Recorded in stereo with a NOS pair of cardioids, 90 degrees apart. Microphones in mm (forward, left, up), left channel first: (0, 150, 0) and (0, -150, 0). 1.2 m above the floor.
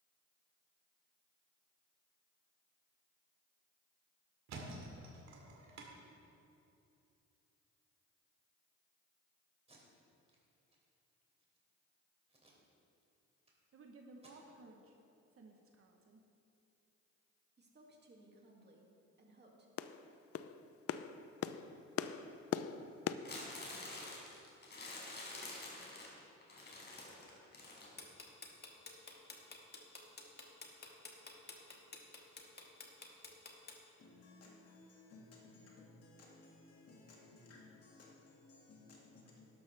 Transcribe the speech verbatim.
It would give them all courage, said Missus Carleton. He spoke to me kindly and hoped.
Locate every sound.
4.5 s a thud: 65° right, 2 m
9.7 s tape being pulled: 20° right, 3 m
13.7 s a woman speaking: 50° right, 1.1 m
17.6 s a woman speaking: 35° right, 2.5 m
19.8 s a clap: 55° left, 0.5 m
23.2 s crumpling: 35° left, 3 m
28.0 s ticking: 35° left, 1.8 m
34.0 s a guitar: 55° left, 2 m